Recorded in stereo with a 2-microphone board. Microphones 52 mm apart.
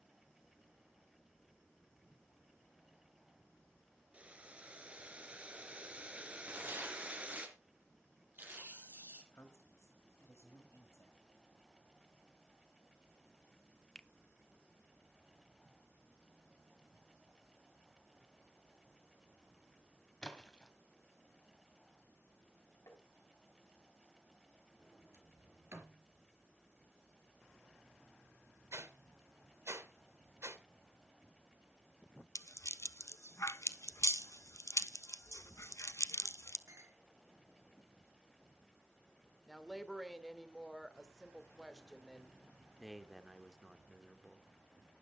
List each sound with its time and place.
4.1 s boiling: 25° right (ahead or behind), 1.8 m
6.5 s tearing paper: 40° right (ahead or behind), 7 m
9.3 s a woman speaking: 55° left (ahead or behind), 1.9 m
13.9 s a finger snap: 15° left (ahead or behind), 0.5 m
20.2 s a splash: 15° left (ahead or behind), 1.8 m
22.9 s tapping: 50° left (ahead or behind), 2.5 m
24.8 s a sliding door: 55° right (ahead or behind), 4.5 m
28.7 s a whoosh: 60° right (ahead or behind), 1.7 m
32.4 s a rattle: 65° left (ahead or behind), 0.6 m
36.7 s a clink: 80° right, 4 m
39.5 s a woman speaking: centre (ahead or behind), 1.6 m
42.8 s a man speaking: centre (ahead or behind), 1.3 m